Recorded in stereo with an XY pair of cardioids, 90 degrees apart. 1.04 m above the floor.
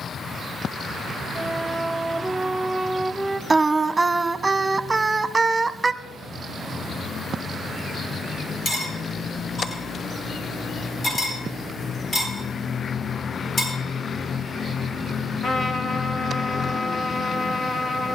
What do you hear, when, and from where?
1.4 s a flute: 15° right, 0.6 m
3.5 s singing: 25° right, 0.7 m
8.7 s cutlery clinking: 50° left, 4.5 m
15.4 s a trumpet: 65° left, 2.5 m